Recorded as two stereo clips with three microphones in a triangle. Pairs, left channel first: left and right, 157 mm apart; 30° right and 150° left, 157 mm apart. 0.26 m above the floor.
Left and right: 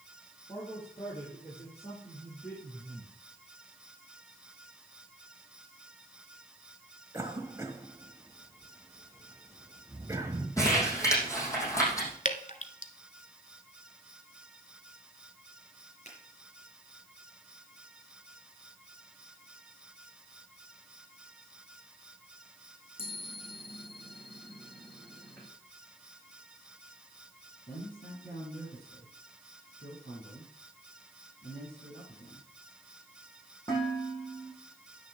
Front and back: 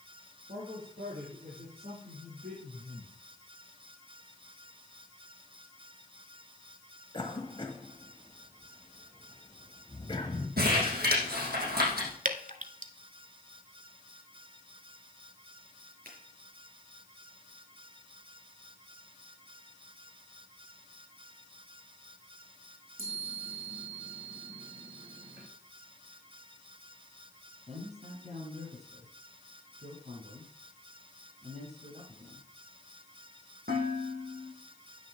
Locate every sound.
0.5 s a man speaking: 145° left, 7 m; by 3.2 s 135° left, 5 m
7.1 s a cough: 40° right, 1.4 m
10.6 s crumpling: 160° left, 4.5 m
12.2 s dripping: 120° left, 0.9 m
16.1 s a finger snap: 125° left, 4.5 m
23.0 s a chime: 165° left, 4.5 m
27.7 s a man speaking: 110° left, 7 m
33.7 s dishes clattering: 145° left, 6 m